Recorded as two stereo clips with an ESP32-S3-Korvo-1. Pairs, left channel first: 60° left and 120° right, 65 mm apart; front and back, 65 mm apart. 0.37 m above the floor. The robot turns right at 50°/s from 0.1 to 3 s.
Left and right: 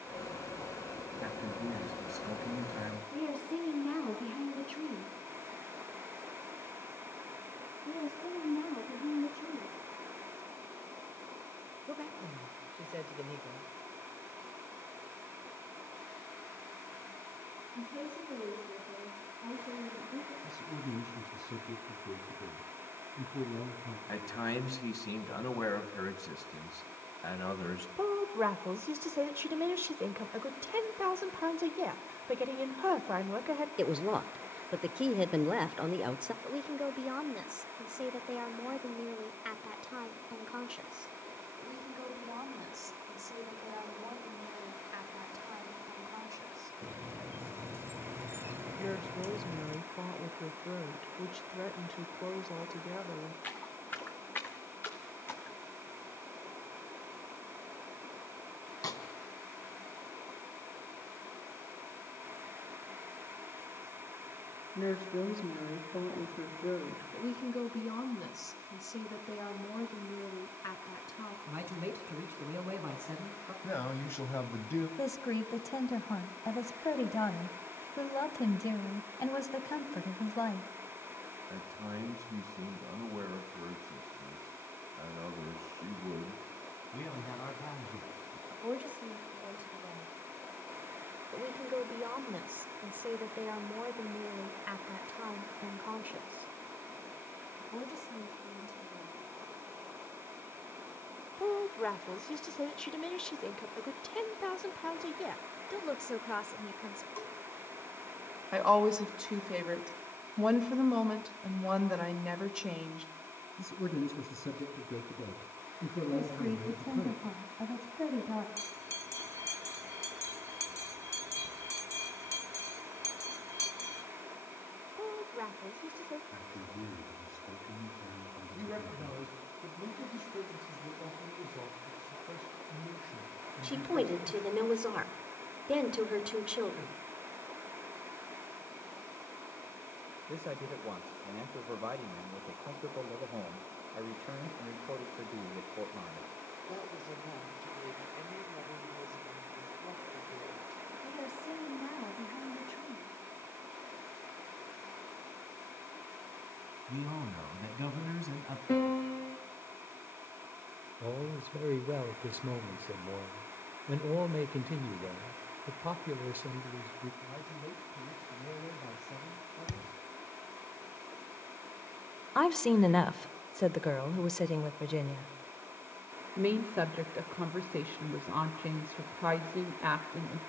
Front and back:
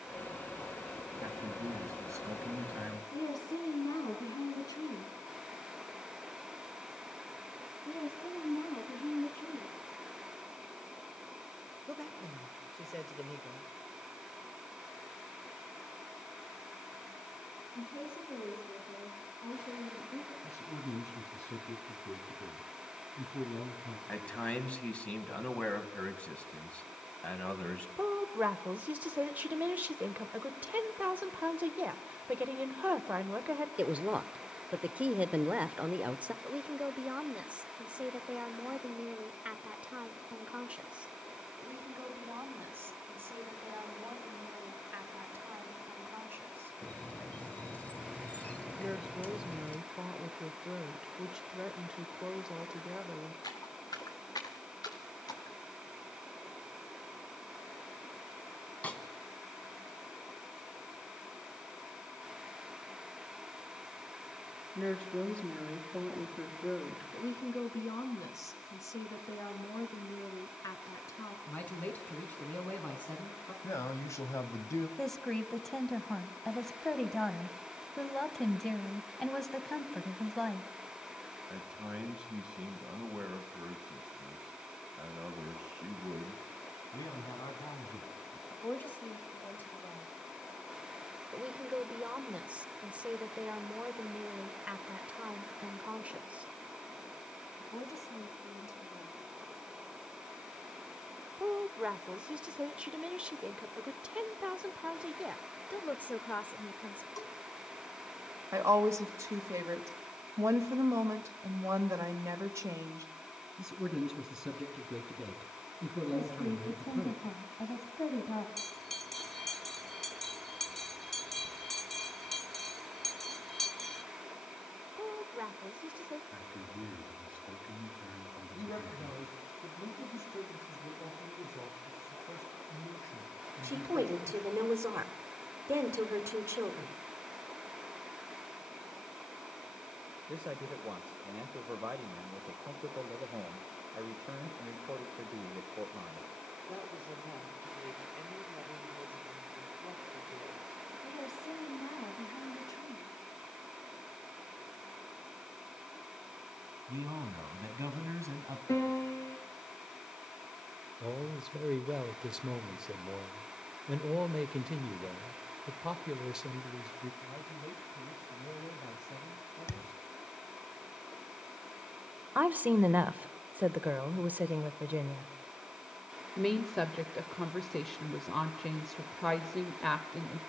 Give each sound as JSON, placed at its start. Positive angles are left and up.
{"t": 1.2, "sound": "a man speaking", "azimuth_deg": 165, "distance_m": 2.0}
{"t": 3.1, "sound": "a woman speaking", "azimuth_deg": -10, "distance_m": 4.0}
{"t": 7.8, "sound": "a woman speaking", "azimuth_deg": 45, "distance_m": 4.0}
{"t": 11.9, "sound": "a man speaking", "azimuth_deg": -90, "distance_m": 1.4}
{"t": 17.8, "sound": "a woman speaking", "azimuth_deg": -55, "distance_m": 8.0}
{"t": 20.4, "sound": "a man speaking", "azimuth_deg": 35, "distance_m": 3.0}
{"t": 24.1, "sound": "a man speaking", "azimuth_deg": 65, "distance_m": 3.0}
{"t": 28.0, "sound": "a woman speaking", "azimuth_deg": -130, "distance_m": 1.2}
{"t": 33.8, "sound": "a woman speaking", "azimuth_deg": -160, "distance_m": 0.8}
{"t": 36.4, "sound": "a woman speaking", "azimuth_deg": -160, "distance_m": 0.8}
{"t": 41.6, "sound": "a woman speaking", "azimuth_deg": -130, "distance_m": 2.5}
{"t": 46.8, "sound": "a squeak", "azimuth_deg": -70, "distance_m": 1.0}
{"t": 48.8, "sound": "a woman speaking", "azimuth_deg": 125, "distance_m": 1.0}
{"t": 53.4, "sound": "footsteps", "azimuth_deg": -5, "distance_m": 2.0}
{"t": 58.8, "sound": "a snare drum", "azimuth_deg": 65, "distance_m": 3.0}
{"t": 64.8, "sound": "a woman speaking", "azimuth_deg": 75, "distance_m": 5.0}
{"t": 67.1, "sound": "a woman speaking", "azimuth_deg": 30, "distance_m": 3.5}
{"t": 71.5, "sound": "a man speaking", "azimuth_deg": -65, "distance_m": 4.0}
{"t": 73.6, "sound": "a man speaking", "azimuth_deg": 20, "distance_m": 1.8}
{"t": 75.0, "sound": "a woman speaking", "azimuth_deg": 80, "distance_m": 1.9}
{"t": 81.5, "sound": "a man speaking", "azimuth_deg": -105, "distance_m": 1.9}
{"t": 86.9, "sound": "a man speaking", "azimuth_deg": 10, "distance_m": 3.0}
{"t": 88.5, "sound": "a woman speaking", "azimuth_deg": -60, "distance_m": 2.0}
{"t": 91.3, "sound": "a woman speaking", "azimuth_deg": -135, "distance_m": 1.2}
{"t": 97.6, "sound": "a woman speaking", "azimuth_deg": 20, "distance_m": 2.5}
{"t": 101.4, "sound": "a woman speaking", "azimuth_deg": 125, "distance_m": 0.8}
{"t": 105.7, "sound": "a woman speaking", "azimuth_deg": 0, "distance_m": 0.8}
{"t": 107.2, "sound": "a bell", "azimuth_deg": 5, "distance_m": 3.0}
{"t": 108.5, "sound": "a woman speaking", "azimuth_deg": 165, "distance_m": 1.3}
{"t": 113.6, "sound": "a man speaking", "azimuth_deg": 95, "distance_m": 5.0}
{"t": 116.1, "sound": "a woman speaking", "azimuth_deg": -30, "distance_m": 3.0}
{"t": 118.6, "sound": "a bell", "azimuth_deg": 80, "distance_m": 2.0}
{"t": 125.0, "sound": "a woman speaking", "azimuth_deg": -140, "distance_m": 1.4}
{"t": 126.3, "sound": "a man speaking", "azimuth_deg": 70, "distance_m": 6.5}
{"t": 128.5, "sound": "a man speaking", "azimuth_deg": -50, "distance_m": 7.0}
{"t": 133.6, "sound": "a woman speaking", "azimuth_deg": 175, "distance_m": 1.7}
{"t": 140.3, "sound": "a man speaking", "azimuth_deg": -130, "distance_m": 1.2}
{"t": 146.7, "sound": "a woman speaking", "azimuth_deg": 60, "distance_m": 6.5}
{"t": 151.0, "sound": "a woman speaking", "azimuth_deg": 15, "distance_m": 3.5}
{"t": 156.9, "sound": "a man speaking", "azimuth_deg": -145, "distance_m": 2.5}
{"t": 158.7, "sound": "a piano", "azimuth_deg": 35, "distance_m": 6.5}
{"t": 161.0, "sound": "a man speaking", "azimuth_deg": -110, "distance_m": 1.1}
{"t": 167.2, "sound": "a man speaking", "azimuth_deg": 25, "distance_m": 2.5}
{"t": 169.7, "sound": "a thud", "azimuth_deg": 35, "distance_m": 0.7}
{"t": 172.3, "sound": "a woman speaking", "azimuth_deg": 135, "distance_m": 1.0}
{"t": 176.4, "sound": "a woman speaking", "azimuth_deg": -85, "distance_m": 1.2}